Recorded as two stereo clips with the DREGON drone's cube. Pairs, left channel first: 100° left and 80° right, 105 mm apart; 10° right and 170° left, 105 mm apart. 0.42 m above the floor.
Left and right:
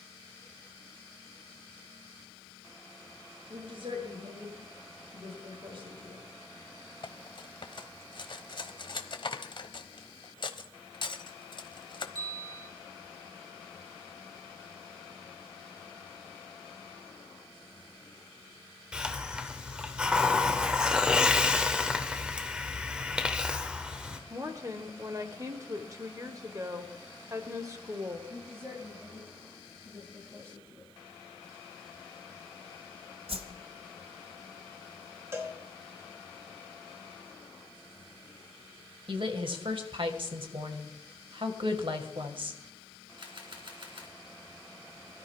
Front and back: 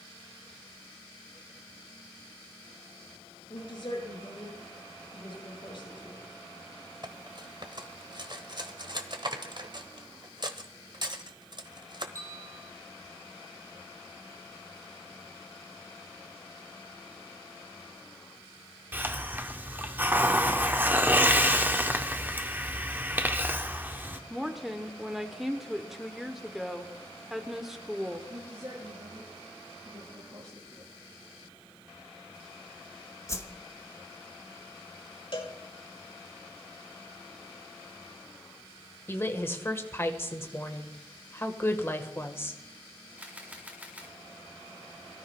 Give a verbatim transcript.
With dessert and babe was proposed to you. Morton, when I came to it two years ago, had no school. With dessert and babe was proposed to you. He lit his first pipe since morning. How good life was.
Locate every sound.
3.5 s a woman speaking: 50° right, 5.5 m
7.0 s cutlery clinking: 130° left, 1.1 m
12.2 s a bell: 130° right, 3 m
18.9 s a hiss: 145° right, 0.9 m
24.3 s a woman speaking: 105° right, 1.3 m
28.3 s a woman speaking: 145° right, 4.5 m
33.3 s a whoosh: 75° right, 1.2 m
35.3 s a cowbell: 20° right, 2.5 m
39.1 s a woman speaking: 75° right, 1.8 m
43.2 s a camera shutter: 115° right, 2 m